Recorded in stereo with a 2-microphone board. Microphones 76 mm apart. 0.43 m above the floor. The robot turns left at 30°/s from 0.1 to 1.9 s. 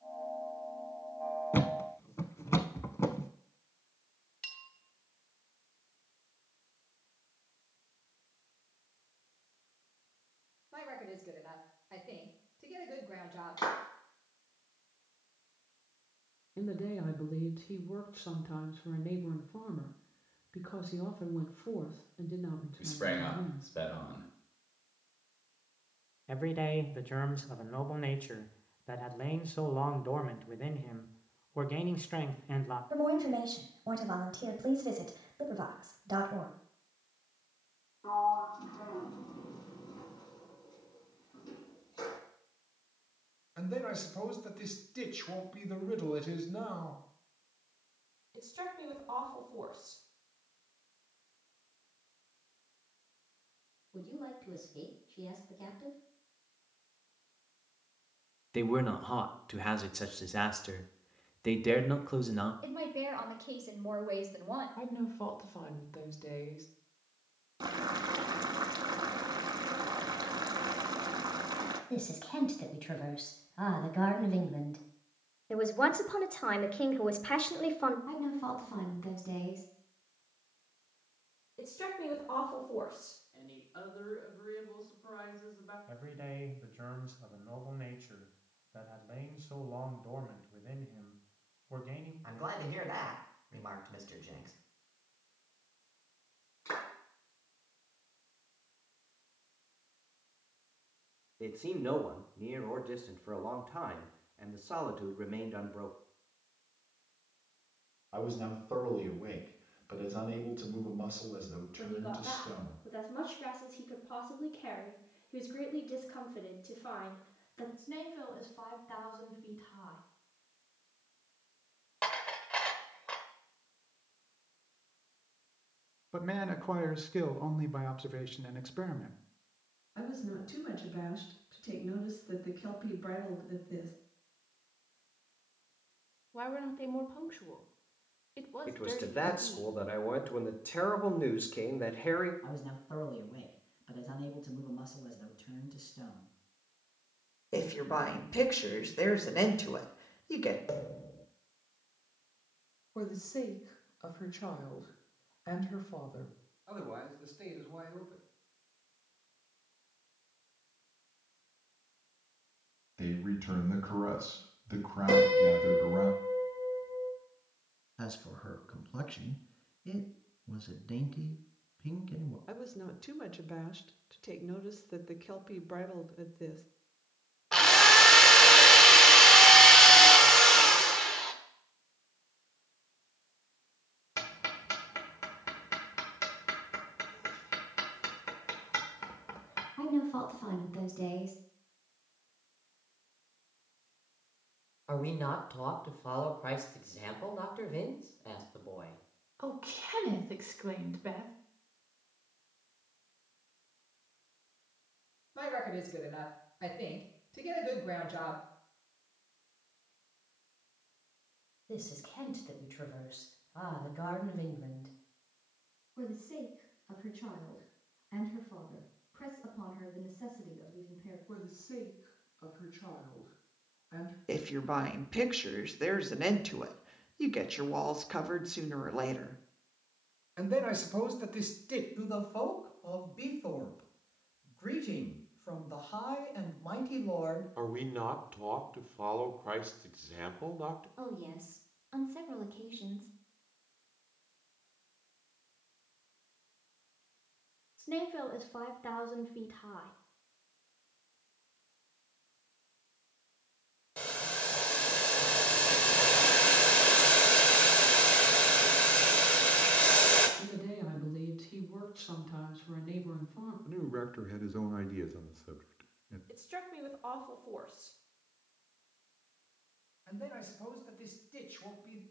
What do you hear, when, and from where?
1.5 s a thud: 25° left (ahead or behind), 0.5 m; by 3.3 s 35° left (ahead or behind), 0.5 m
4.4 s a bell: 10° left (ahead or behind), 1.3 m
10.7 s a woman speaking: 15° right (ahead or behind), 1.7 m
13.6 s a clap: 60° left (ahead or behind), 3 m
16.6 s a woman speaking: 30° left (ahead or behind), 0.9 m
22.8 s a man speaking: 35° left (ahead or behind), 2 m
26.3 s a man speaking: 20° left (ahead or behind), 0.8 m
32.9 s a woman speaking: 65° right (ahead or behind), 1.6 m
38.0 s a sliding door: 70° left (ahead or behind), 2 m
43.6 s a man speaking: 10° left (ahead or behind), 2 m
48.3 s a woman speaking: 65° right (ahead or behind), 2.5 m
53.9 s a woman speaking: 65° left (ahead or behind), 3 m
58.5 s a man speaking: 5° left (ahead or behind), 0.8 m
62.6 s a woman speaking: 45° right (ahead or behind), 1.6 m
64.8 s a woman speaking: 40° left (ahead or behind), 1.4 m
67.6 s boiling: 75° right (ahead or behind), 0.7 m
71.9 s a woman speaking: 15° left (ahead or behind), 2.5 m
75.5 s a man speaking: 15° left (ahead or behind), 0.9 m
78.1 s a woman speaking: 35° left (ahead or behind), 3.5 m
81.6 s a woman speaking: 45° left (ahead or behind), 1.7 m
83.3 s a woman speaking: 60° left (ahead or behind), 3.5 m
85.9 s a man speaking: 25° right (ahead or behind), 1.7 m
92.2 s a man speaking: 40° right (ahead or behind), 2.5 m
96.7 s a clap: 40° left (ahead or behind), 4 m
101.4 s a man speaking: 20° right (ahead or behind), 0.9 m
108.1 s a man speaking: 25° right (ahead or behind), 2.5 m
111.8 s a woman speaking: 50° left (ahead or behind), 5 m
117.8 s a woman speaking: 25° left (ahead or behind), 3.5 m
122.0 s dishes clattering: 15° left (ahead or behind), 1.0 m
126.1 s a man speaking: 5° right (ahead or behind), 0.9 m
129.9 s a woman speaking: 50° left (ahead or behind), 5 m
136.3 s a woman speaking: 30° left (ahead or behind), 0.9 m
138.7 s a man speaking: 25° left (ahead or behind), 1.1 m
142.4 s a man speaking: 70° left (ahead or behind), 3.5 m
147.5 s a woman speaking: 45° left (ahead or behind), 1.3 m
150.7 s a pop: 45° left (ahead or behind), 0.5 m
152.9 s a woman speaking: 55° left (ahead or behind), 1.6 m
156.7 s a man speaking: 20° right (ahead or behind), 2.5 m
163.0 s a man speaking: 35° right (ahead or behind), 2.5 m
165.1 s a piano: 45° left (ahead or behind), 4.5 m
168.0 s a man speaking: 15° left (ahead or behind), 1.6 m
172.5 s a woman speaking: 5° left (ahead or behind), 0.8 m
177.5 s a drill: 5° left (ahead or behind), 0.9 m
184.2 s ticking: 40° left (ahead or behind), 1.3 m
189.8 s a woman speaking: 35° left (ahead or behind), 3.5 m
194.9 s a man speaking: 30° left (ahead or behind), 1.8 m
199.4 s a woman speaking: 25° right (ahead or behind), 1.6 m
205.3 s a woman speaking: 55° left (ahead or behind), 5.5 m
211.7 s a woman speaking: 40° left (ahead or behind), 2.5 m
216.0 s a woman speaking: 15° left (ahead or behind), 4.5 m
221.3 s a woman speaking: 45° left (ahead or behind), 4.5 m
224.3 s a woman speaking: 5° right (ahead or behind), 0.8 m
230.4 s a man speaking: 20° right (ahead or behind), 1.4 m
232.0 s a woman speaking: 40° left (ahead or behind), 2 m
237.6 s a man speaking: 20° right (ahead or behind), 1.0 m
241.0 s a woman speaking: 25° right (ahead or behind), 1.4 m
247.8 s a woman speaking: 25° left (ahead or behind), 0.8 m
254.0 s boiling: 20° left (ahead or behind), 1.1 m
260.4 s a woman speaking: 5° left (ahead or behind), 4.5 m
263.6 s a man speaking: centre (ahead or behind), 0.9 m
266.3 s a woman speaking: 15° right (ahead or behind), 1.2 m
270.1 s a man speaking: 25° left (ahead or behind), 3 m